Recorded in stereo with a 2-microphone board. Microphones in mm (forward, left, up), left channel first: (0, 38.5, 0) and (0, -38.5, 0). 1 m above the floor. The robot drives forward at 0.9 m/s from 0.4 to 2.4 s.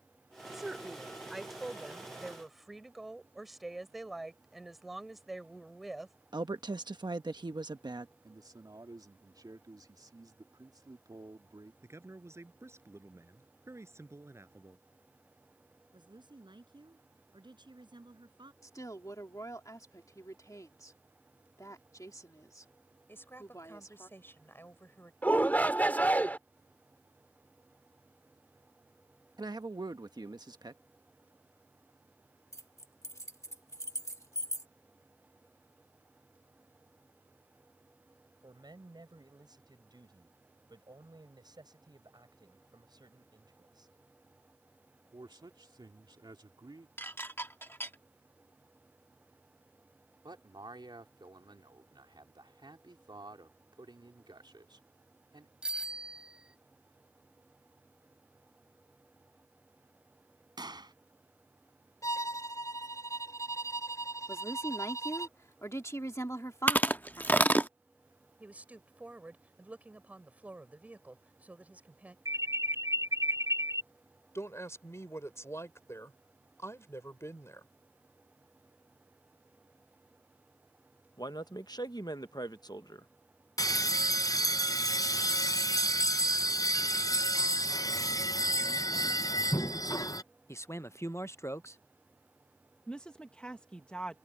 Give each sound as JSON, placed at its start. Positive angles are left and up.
{"t": 0.5, "sound": "a woman speaking", "side_deg": -5}
{"t": 6.3, "sound": "a woman speaking", "side_deg": -70}
{"t": 8.2, "sound": "a man speaking", "side_deg": -60}
{"t": 11.8, "sound": "a man speaking", "side_deg": -35}
{"t": 15.9, "sound": "a woman speaking", "side_deg": -80}
{"t": 18.6, "sound": "a woman speaking", "side_deg": 45}
{"t": 23.1, "sound": "a woman speaking", "side_deg": 30}
{"t": 25.2, "sound": "a shout", "side_deg": 20}
{"t": 29.4, "sound": "a man speaking", "side_deg": -65}
{"t": 32.5, "sound": "keys jangling", "side_deg": 40}
{"t": 38.4, "sound": "a man speaking", "side_deg": -65}
{"t": 45.1, "sound": "a man speaking", "side_deg": -75}
{"t": 47.0, "sound": "dishes clattering", "side_deg": 30}
{"t": 50.2, "sound": "a man speaking", "side_deg": -80}
{"t": 55.6, "sound": "a bicycle bell", "side_deg": -15}
{"t": 60.6, "sound": "a gunshot", "side_deg": -70}
{"t": 62.0, "sound": "a violin", "side_deg": 45}
{"t": 64.3, "sound": "a woman speaking", "side_deg": 40}
{"t": 66.7, "sound": "chewing", "side_deg": 20}
{"t": 68.4, "sound": "a woman speaking", "side_deg": -20}
{"t": 72.2, "sound": "an alarm", "side_deg": -50}
{"t": 74.3, "sound": "a woman speaking", "side_deg": 35}
{"t": 81.2, "sound": "a man speaking", "side_deg": 60}
{"t": 83.6, "sound": "a bell", "side_deg": 50}
{"t": 90.5, "sound": "a man speaking", "side_deg": 35}
{"t": 92.9, "sound": "a woman speaking", "side_deg": 10}